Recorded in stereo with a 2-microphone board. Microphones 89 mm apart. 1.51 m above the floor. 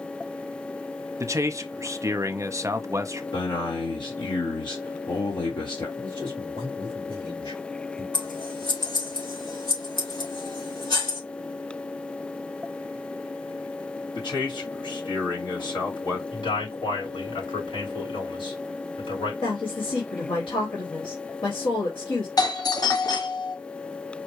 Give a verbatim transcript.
The chaser, steering a southwestern. But eyes, ears, all lay best out. It's just one little range. The chaser, steering a southwest. He died quietly after a painful illness. At the right. That is the secret of my talkativeness. My soul excused.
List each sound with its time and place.
1.2 s a man speaking: 35° right (ahead or behind), 0.7 m
3.3 s a man speaking: 65° left (ahead or behind), 1.7 m
6.0 s a man speaking: 90° left, 4 m
8.1 s scissors: 70° left (ahead or behind), 3.5 m
14.2 s a man speaking: 60° left (ahead or behind), 2.0 m
16.3 s a man speaking: 80° left, 4 m
19.4 s a woman speaking: 70° left (ahead or behind), 2 m
22.4 s a doorbell: 50° left (ahead or behind), 0.9 m